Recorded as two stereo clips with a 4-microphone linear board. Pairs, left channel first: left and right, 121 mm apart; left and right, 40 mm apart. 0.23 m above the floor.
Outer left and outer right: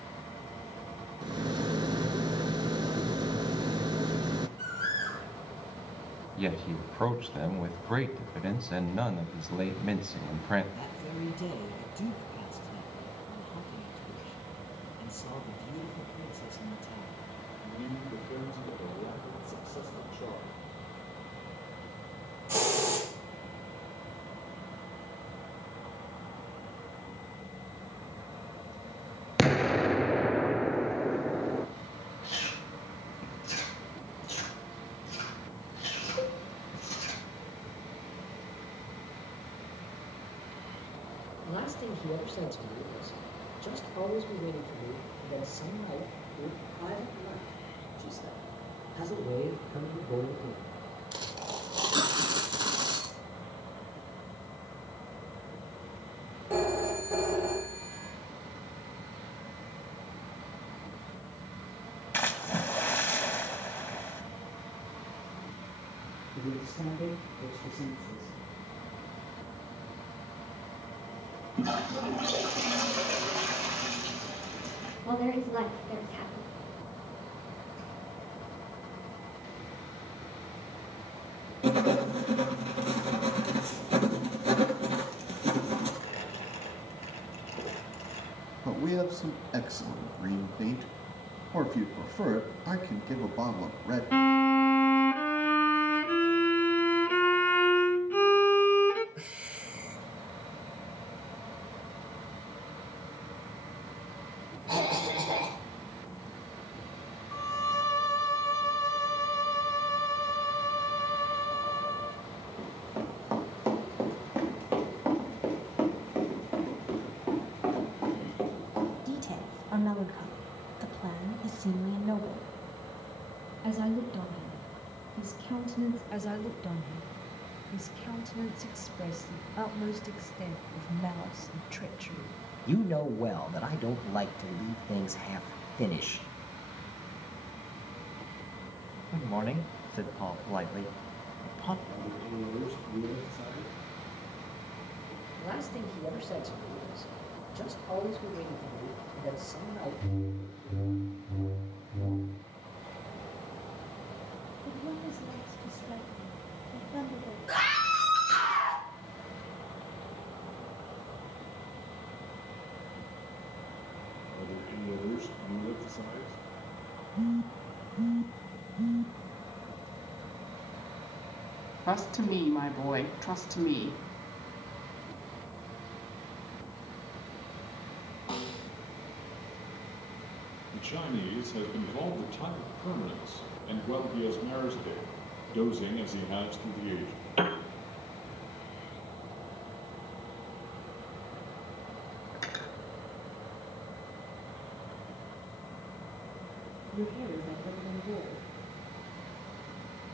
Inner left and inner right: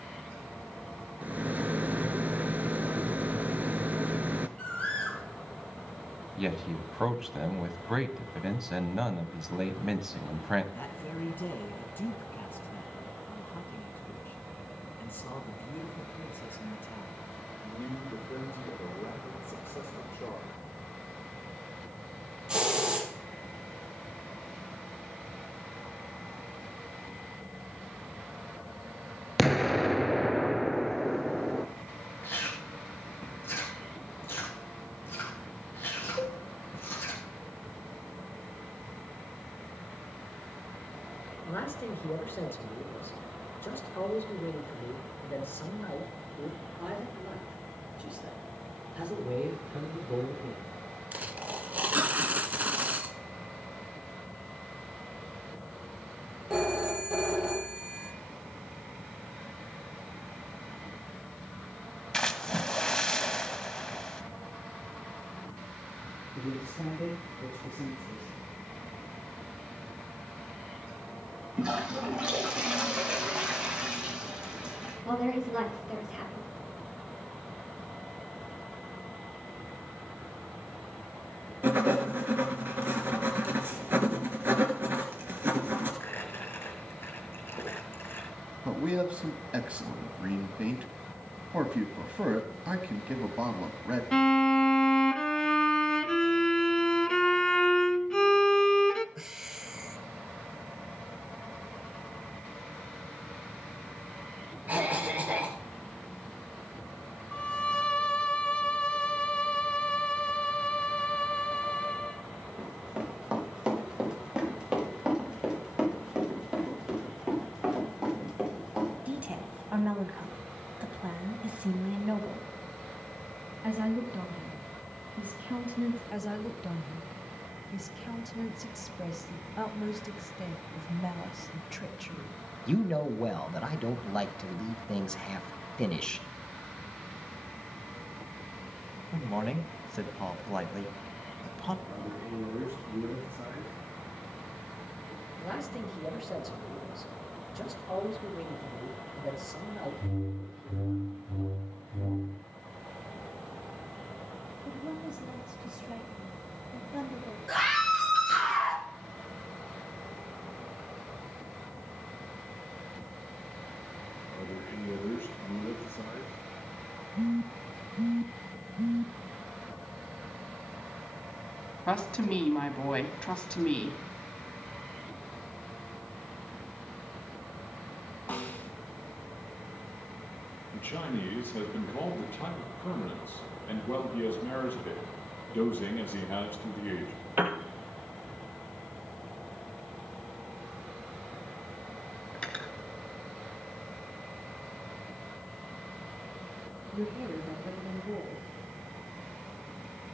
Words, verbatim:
Yet he approached them with great diffidence and none of his late mincing and prank. That very day, the Duke passed him on a hunting expedition, and saw the beautiful princess in the tower. We return to the rapid, successful charge. The last thing he ever said to me was, just always be waiting for me, and then some night, with private money, she said, as a way of turning the gold in. Do you understand it? Which the synthesis? While there is life, there is happiness. But we have some excellent green paint, or if you prefer it, I can give a bottle of red. Are melancholy. The plan is seemly and noble. As I looked on him, his countenance as I looked on him, his countenance expressed the utmost extent of malice and treachery. You know well that I don't like to leave things half finished. Good morning, said Paul politely. Upon Mother Aylmer's ruined side. The last thing he ever said to me was, just always be waiting for me, and then some night... If one was left to strike me, a thunderbolt... Are there any others you left aside? Trust to me, my boy, trust to me. The Chinese have been called the type of permanence, and well he has merited it, dozing as he has to the aged. Your hair is like Lebanon gold.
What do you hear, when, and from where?
1.2 s a rattle: 40° right (ahead or behind), 0.6 m
4.6 s a bird: 30° left (ahead or behind), 6 m
6.4 s a man speaking: 5° right (ahead or behind), 1.1 m
10.7 s a man speaking: 55° left (ahead or behind), 2.5 m
17.6 s a man speaking: 75° left (ahead or behind), 4 m
22.5 s a hiss: 20° right (ahead or behind), 6 m
29.4 s an explosion: centre (ahead or behind), 0.6 m
32.2 s chewing: 65° left (ahead or behind), 3.5 m
36.2 s a cowbell: 35° left (ahead or behind), 1.9 m
41.5 s a man speaking: 65° left (ahead or behind), 3 m
46.6 s a man speaking: 25° right (ahead or behind), 5 m
51.1 s a dropped coin: 40° right (ahead or behind), 0.9 m
56.5 s a phone ringing: 15° right (ahead or behind), 4.5 m
62.1 s a splash: 20° left (ahead or behind), 1.0 m
66.3 s a man speaking: 30° left (ahead or behind), 4 m
71.6 s a toilet flushing: 20° right (ahead or behind), 3 m
75.0 s a woman speaking: 10° right (ahead or behind), 5.5 m
81.6 s writing: 60° right (ahead or behind), 3 m
86.0 s crumpling: 65° left (ahead or behind), 4.5 m
88.7 s a man speaking: 30° right (ahead or behind), 1.3 m
94.1 s a violin: 15° left (ahead or behind), 0.6 m
99.2 s breathing: 10° right (ahead or behind), 1.0 m
104.7 s a cough: 40° right (ahead or behind), 4 m
107.3 s a violin: 30° left (ahead or behind), 0.6 m
112.6 s running footsteps: 20° right (ahead or behind), 4.5 m; by 119.0 s 10° right (ahead or behind), 8 m
119.0 s a woman speaking: 35° right (ahead or behind), 1.7 m
123.6 s a woman speaking: 45° right (ahead or behind), 2 m
126.1 s a woman speaking: 5° left (ahead or behind), 1.0 m
132.7 s a man speaking: 20° left (ahead or behind), 1.0 m
139.1 s a man speaking: 10° left (ahead or behind), 1.0 m
141.9 s a man speaking: 60° right (ahead or behind), 3 m
145.4 s a man speaking: 5° left (ahead or behind), 4.5 m
150.0 s a whoosh: 20° right (ahead or behind), 3 m
154.7 s a woman speaking: 20° right (ahead or behind), 5 m
157.5 s a scream: 5° left (ahead or behind), 4 m
164.3 s a man speaking: 70° left (ahead or behind), 4 m
167.2 s a phone buzzing: 60° right (ahead or behind), 0.8 m
171.9 s a woman speaking: 25° left (ahead or behind), 1.6 m
178.3 s a snare drum: 50° left (ahead or behind), 1.4 m
180.7 s a man speaking: 60° left (ahead or behind), 4.5 m
187.4 s a piano: 60° right (ahead or behind), 2.5 m
192.3 s cutlery clinking: 30° left (ahead or behind), 1.7 m
196.9 s a woman speaking: 30° right (ahead or behind), 4 m